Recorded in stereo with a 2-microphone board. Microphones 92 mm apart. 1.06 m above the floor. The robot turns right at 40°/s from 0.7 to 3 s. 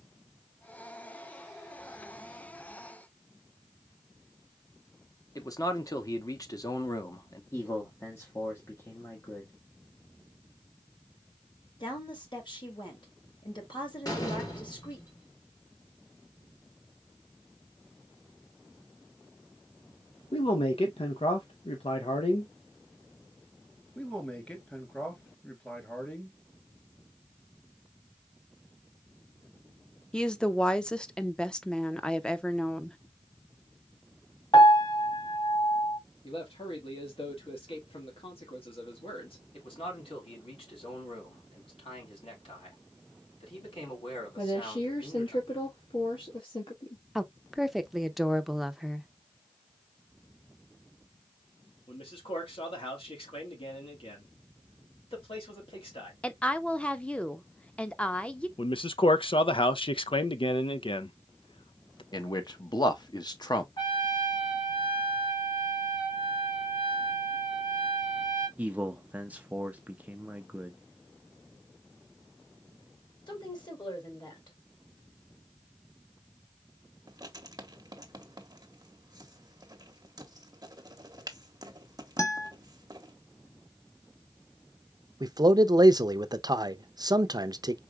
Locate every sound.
5.3 s a man speaking: 40° left (ahead or behind), 0.9 m
7.5 s a man speaking: 30° left (ahead or behind), 1.2 m
11.8 s a woman speaking: 60° left (ahead or behind), 2.5 m
14.1 s a door slam: 45° left (ahead or behind), 2 m
20.3 s a man speaking: 85° left, 0.7 m
23.9 s a man speaking: 15° left (ahead or behind), 2.5 m
30.1 s a woman speaking: 10° left (ahead or behind), 0.6 m
34.5 s a piano: 50° left (ahead or behind), 1.7 m
36.2 s a man speaking: 80° left, 1.6 m
39.5 s a man speaking: 75° left (ahead or behind), 3.5 m
44.4 s a woman speaking: 65° left (ahead or behind), 1.3 m
47.1 s a woman speaking: centre (ahead or behind), 0.6 m
51.9 s a man speaking: 80° left, 2.5 m
56.2 s a woman speaking: 10° left (ahead or behind), 0.6 m
58.6 s a man speaking: 70° left (ahead or behind), 0.5 m
62.1 s a man speaking: 50° left (ahead or behind), 0.9 m
63.8 s a trumpet: 60° left (ahead or behind), 3 m
68.6 s a man speaking: 15° right (ahead or behind), 0.6 m
73.3 s a woman speaking: 55° left (ahead or behind), 2.5 m
77.1 s writing: 40° right (ahead or behind), 1.0 m
82.2 s a guitar: 35° left (ahead or behind), 0.6 m
85.2 s a man speaking: 45° right (ahead or behind), 0.5 m